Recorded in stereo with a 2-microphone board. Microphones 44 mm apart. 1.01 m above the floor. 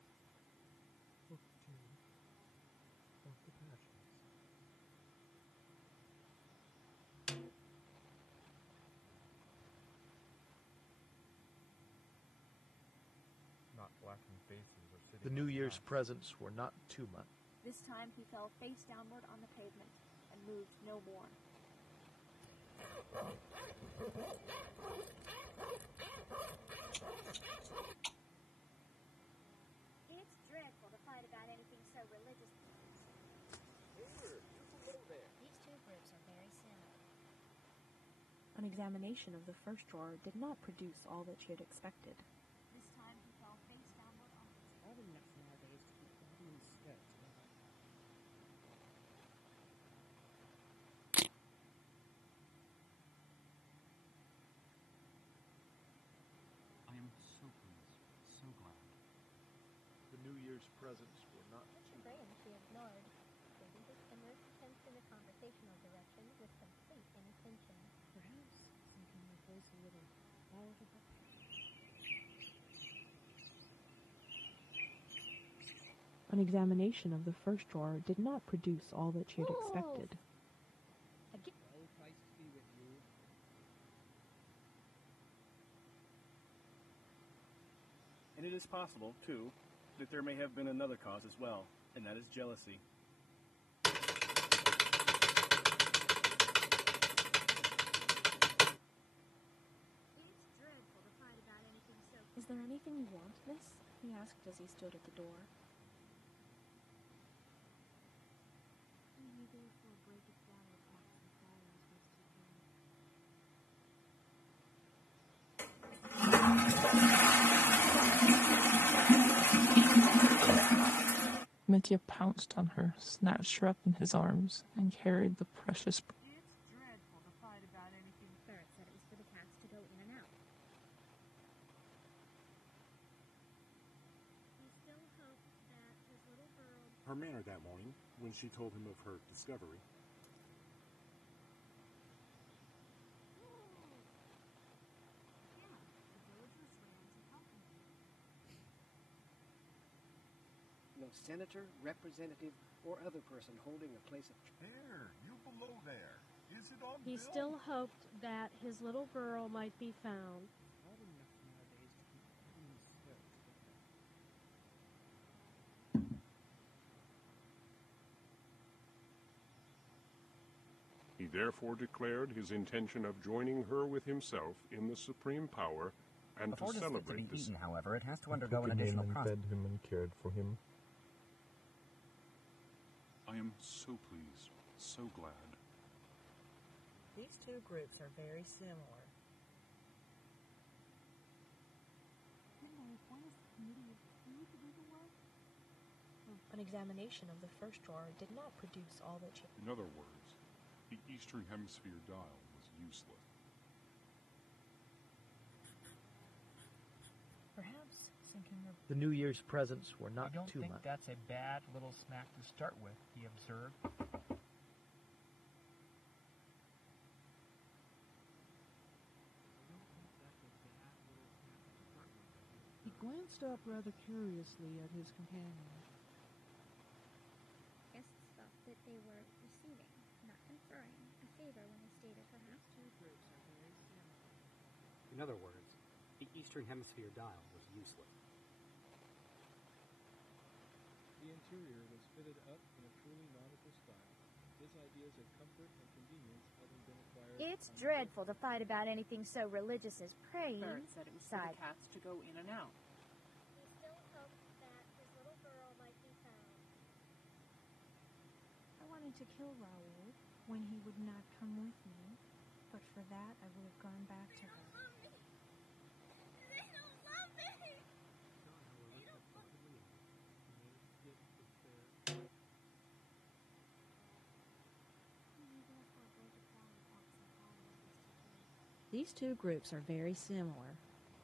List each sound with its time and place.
1.3 s a man speaking: 40° left (ahead or behind)
7.3 s a snare drum: 20° left (ahead or behind)
13.7 s a man speaking: 50° left (ahead or behind)
15.2 s a man speaking: 15° right (ahead or behind)
17.6 s a woman speaking: 75° left (ahead or behind)
22.4 s a zipper: 40° right (ahead or behind)
26.9 s a splash: 5° right (ahead or behind)
30.1 s a woman speaking: 70° left (ahead or behind)
32.6 s footsteps: 75° left (ahead or behind)
34.0 s a man speaking: 20° right (ahead or behind)
35.4 s a woman speaking: 5° right (ahead or behind)
38.5 s a woman speaking: 55° right (ahead or behind)
42.7 s a woman speaking: 70° left (ahead or behind)
44.6 s a woman speaking: 65° left (ahead or behind)
51.1 s a camera shutter: 40° right (ahead or behind)
56.9 s a man speaking: 25° right (ahead or behind)
60.1 s a man speaking: 20° right (ahead or behind)
61.7 s a woman speaking: 40° left (ahead or behind)
68.1 s a woman speaking: 40° left (ahead or behind)
71.1 s a bird: 75° left (ahead or behind)
76.3 s a woman speaking: 25° right (ahead or behind)
79.4 s a woman speaking: 20° left (ahead or behind)
81.6 s a man speaking: 25° left (ahead or behind)
88.4 s a man speaking: 75° left (ahead or behind)
93.8 s typing on a keyboard: 5° right (ahead or behind)
100.2 s a woman speaking: 85° left
102.4 s a woman speaking: 5° right (ahead or behind)
109.2 s a woman speaking: 30° left (ahead or behind)
115.6 s a toilet flushing: 60° left (ahead or behind)
121.7 s a woman speaking: 15° left (ahead or behind)
126.2 s a woman speaking: 70° left (ahead or behind)
128.5 s a woman speaking: 60° left (ahead or behind)
134.6 s a woman speaking: 45° left (ahead or behind)
137.1 s a man speaking: 70° left (ahead or behind)
140.2 s a dropped coin: 75° left (ahead or behind)
143.4 s a woman speaking: 75° left (ahead or behind)
148.4 s a whoosh: 5° right (ahead or behind)
150.9 s a man speaking: 20° right (ahead or behind)
154.6 s a man speaking: 90° left
157.1 s a woman speaking: 10° left (ahead or behind)
160.6 s a woman speaking: 50° left (ahead or behind)
165.9 s a thud: 40° left (ahead or behind)
171.2 s a man speaking: 15° left (ahead or behind)
176.5 s a man speaking: 80° left
178.3 s a man speaking: 15° left (ahead or behind)
183.3 s a man speaking: 5° right (ahead or behind)
187.2 s a woman speaking: 55° left (ahead or behind)
192.6 s a woman speaking: 60° left (ahead or behind)
196.5 s a woman speaking: 5° left (ahead or behind)
199.6 s a man speaking: 10° left (ahead or behind)
205.2 s writing: 50° left (ahead or behind)
207.6 s a woman speaking: 40° left (ahead or behind)
208.9 s a man speaking: 35° right (ahead or behind)
210.2 s a man speaking: 30° left (ahead or behind)
213.8 s knocking: 50° left (ahead or behind)
219.6 s a man speaking: 30° left (ahead or behind)
222.8 s a woman speaking: 35° left (ahead or behind)
227.9 s a woman speaking: 15° right (ahead or behind)
232.5 s a woman speaking: 30° right (ahead or behind)
235.1 s a man speaking: 50° left (ahead or behind)
241.2 s a man speaking: 15° left (ahead or behind)
247.4 s a woman speaking: 70° right (ahead or behind)
250.6 s a woman speaking: 55° left (ahead or behind)
253.6 s a woman speaking: 40° left (ahead or behind)
258.8 s a woman speaking: 25° left (ahead or behind)
264.3 s crying: 50° left (ahead or behind)
268.4 s a man speaking: 10° left (ahead or behind)
272.1 s a snare drum: 20° right (ahead or behind)
275.4 s a woman speaking: centre (ahead or behind)
278.9 s a woman speaking: 15° right (ahead or behind)